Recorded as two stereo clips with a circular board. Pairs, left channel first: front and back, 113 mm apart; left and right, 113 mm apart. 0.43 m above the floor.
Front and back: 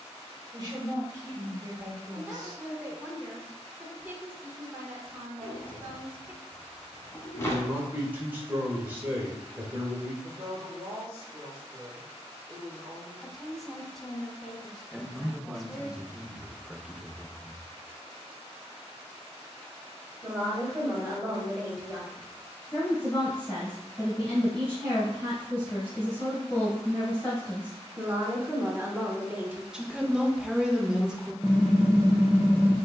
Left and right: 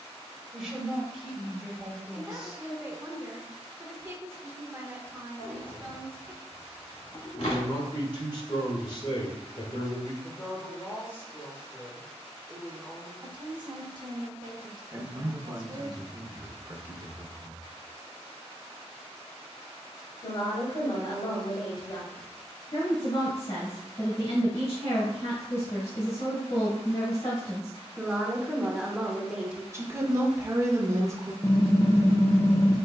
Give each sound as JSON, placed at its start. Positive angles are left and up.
{"t": 0.5, "sound": "a woman speaking", "azimuth_deg": -170, "distance_m": 1.3}
{"t": 2.1, "sound": "a woman speaking", "azimuth_deg": -130, "distance_m": 0.9}
{"t": 5.4, "sound": "a drawer", "azimuth_deg": 65, "distance_m": 1.2}
{"t": 7.4, "sound": "a man speaking", "azimuth_deg": 110, "distance_m": 1.3}
{"t": 10.2, "sound": "a woman speaking", "azimuth_deg": 145, "distance_m": 0.9}
{"t": 13.2, "sound": "a woman speaking", "azimuth_deg": -90, "distance_m": 0.9}
{"t": 14.9, "sound": "a man speaking", "azimuth_deg": -105, "distance_m": 0.8}
{"t": 20.2, "sound": "a woman speaking", "azimuth_deg": 100, "distance_m": 1.8}
{"t": 22.7, "sound": "a woman speaking", "azimuth_deg": 75, "distance_m": 1.7}
{"t": 28.0, "sound": "a woman speaking", "azimuth_deg": -160, "distance_m": 0.7}
{"t": 29.7, "sound": "a woman speaking", "azimuth_deg": -105, "distance_m": 0.8}
{"t": 31.4, "sound": "typing on a keyboard", "azimuth_deg": 105, "distance_m": 0.5}